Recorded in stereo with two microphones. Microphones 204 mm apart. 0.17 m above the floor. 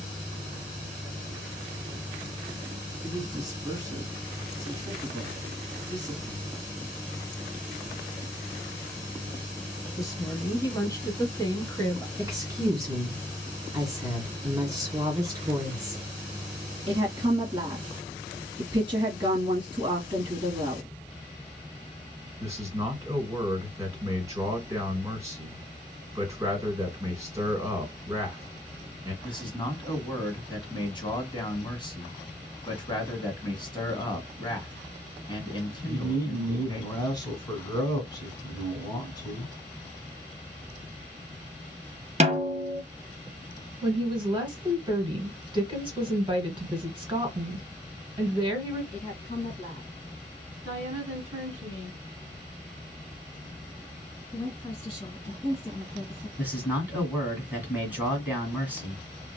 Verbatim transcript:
It is dispersive, centrifugal, discipline. This morning he lunched at the Thane crib. Excuse me, I said in my suavest voice. It had come at last. The pitcher had gone once too often to the well. This is not a word that may draw down mercy, but rather that may stir up wrath. And this is not a word that may draw down mercy, but rather that may stir up wrath, and enkindle. You need to wrestle for grubs if you don't want to. When he was less than thirty, Dickens was invited to visit Scotland, and there he re- It had come at last. Diana then turned to me. He went first to show that he instantly killed the This is not a word that may draw down mercy,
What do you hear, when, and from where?
3.0 s a man speaking: 20° right (ahead or behind), 1.5 m
10.0 s a woman speaking: 15° left (ahead or behind), 1.0 m
12.2 s a woman speaking: 15° right (ahead or behind), 2.0 m
16.9 s a woman speaking: 25° right (ahead or behind), 1.4 m
22.4 s a man speaking: 15° right (ahead or behind), 1.9 m
29.2 s a man speaking: 25° left (ahead or behind), 1.1 m
35.8 s a man speaking: 20° left (ahead or behind), 1.3 m
42.2 s a snare drum: 35° right (ahead or behind), 0.8 m
43.8 s a woman speaking: 25° right (ahead or behind), 1.4 m
48.9 s a woman speaking: 35° left (ahead or behind), 1.4 m
50.6 s a woman speaking: 20° left (ahead or behind), 1.5 m
54.3 s a woman speaking: 30° left (ahead or behind), 1.8 m
56.4 s a man speaking: 10° right (ahead or behind), 1.6 m